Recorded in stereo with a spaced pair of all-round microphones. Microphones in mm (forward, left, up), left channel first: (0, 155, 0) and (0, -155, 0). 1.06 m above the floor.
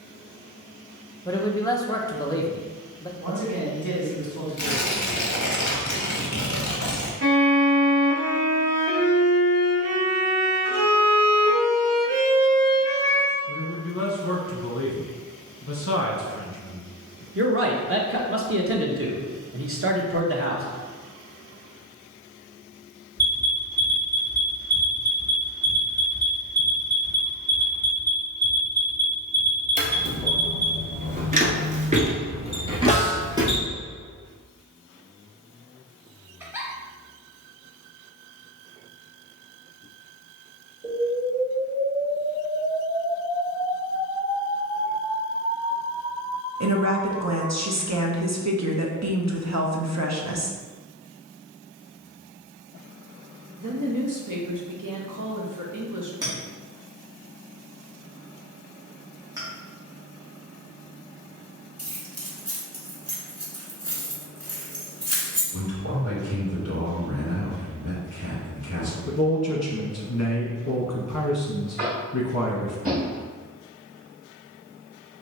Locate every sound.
1.2 s a man speaking: 10° left (ahead or behind), 0.7 m
3.2 s a man speaking: 70° right (ahead or behind), 1.9 m
4.6 s tearing paper: 60° left (ahead or behind), 0.9 m
7.2 s a violin: 35° right (ahead or behind), 1.2 m
13.5 s a man speaking: 45° left (ahead or behind), 0.9 m
17.4 s a man speaking: 45° right (ahead or behind), 0.9 m
23.2 s an alarm: 35° right (ahead or behind), 1.8 m
29.8 s footsteps: 25° right (ahead or behind), 1.5 m; by 33.6 s 10° right (ahead or behind), 1.7 m
32.9 s a snare drum: 20° left (ahead or behind), 0.7 m
36.4 s a giggle: 10° right (ahead or behind), 0.9 m
40.8 s an explosion: 25° right (ahead or behind), 1.7 m
46.6 s a woman speaking: 60° right (ahead or behind), 0.7 m
53.6 s a woman speaking: 80° right, 1.0 m
56.2 s a clink: 10° right (ahead or behind), 1.7 m
61.8 s keys jangling: 50° right (ahead or behind), 1.0 m
65.5 s a man speaking: 50° right (ahead or behind), 2.0 m
69.1 s a man speaking: 55° left (ahead or behind), 1.1 m
71.8 s tapping: 30° right (ahead or behind), 1.4 m